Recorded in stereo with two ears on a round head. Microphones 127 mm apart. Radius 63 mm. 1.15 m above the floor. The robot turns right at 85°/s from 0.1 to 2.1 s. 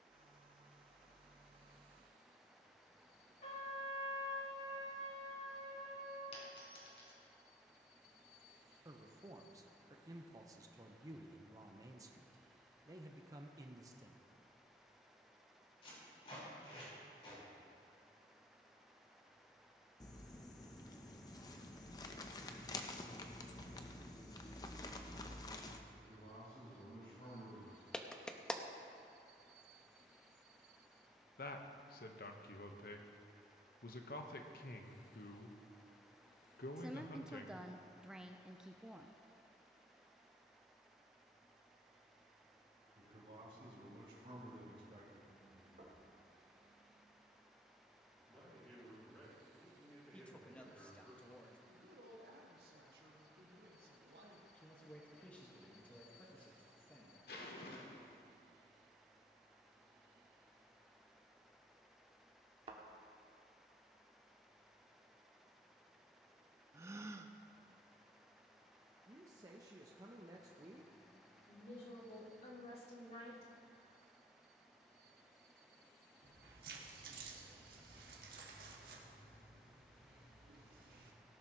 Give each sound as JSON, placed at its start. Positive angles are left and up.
{"t": 3.4, "sound": "a trumpet", "side_deg": 55, "distance_m": 5.0}
{"t": 6.3, "sound": "a dropped coin", "side_deg": 40, "distance_m": 3.0}
{"t": 8.8, "sound": "a man speaking", "side_deg": -25, "distance_m": 0.9}
{"t": 15.8, "sound": "tape being pulled", "side_deg": 40, "distance_m": 4.5}
{"t": 20.0, "sound": "crumpling", "side_deg": 25, "distance_m": 0.7}
{"t": 25.9, "sound": "a man speaking", "side_deg": 55, "distance_m": 5.0}
{"t": 27.9, "sound": "a clap", "side_deg": 5, "distance_m": 0.8}
{"t": 31.4, "sound": "a man speaking", "side_deg": 70, "distance_m": 1.2}
{"t": 36.8, "sound": "a woman speaking", "side_deg": -5, "distance_m": 0.6}
{"t": 43.0, "sound": "a man speaking", "side_deg": -40, "distance_m": 4.0}
{"t": 45.8, "sound": "knocking", "side_deg": -50, "distance_m": 3.0}
{"t": 48.2, "sound": "a man speaking", "side_deg": 10, "distance_m": 5.0}
{"t": 50.1, "sound": "a man speaking", "side_deg": 10, "distance_m": 1.2}
{"t": 51.7, "sound": "a woman speaking", "side_deg": -80, "distance_m": 2.0}
{"t": 54.5, "sound": "a man speaking", "side_deg": 10, "distance_m": 1.5}
{"t": 57.3, "sound": "a zipper", "side_deg": 75, "distance_m": 1.8}
{"t": 62.7, "sound": "a thud", "side_deg": -45, "distance_m": 1.4}
{"t": 66.7, "sound": "a gasp", "side_deg": -20, "distance_m": 0.5}
{"t": 69.1, "sound": "a man speaking", "side_deg": -25, "distance_m": 0.8}
{"t": 71.5, "sound": "a woman speaking", "side_deg": 45, "distance_m": 2.5}
{"t": 76.2, "sound": "keys jangling", "side_deg": -70, "distance_m": 1.6}